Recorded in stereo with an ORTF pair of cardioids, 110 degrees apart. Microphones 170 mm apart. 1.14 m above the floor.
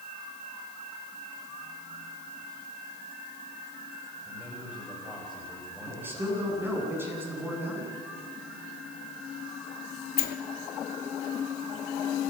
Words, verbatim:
Members of the proxy board. I still don't know which is the board member.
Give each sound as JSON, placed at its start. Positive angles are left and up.
{"t": 4.2, "sound": "a man speaking", "azimuth_deg": -5, "distance_m": 6.0}
{"t": 5.9, "sound": "a man speaking", "azimuth_deg": -15, "distance_m": 8.5}
{"t": 10.2, "sound": "a sliding door", "azimuth_deg": 70, "distance_m": 1.4}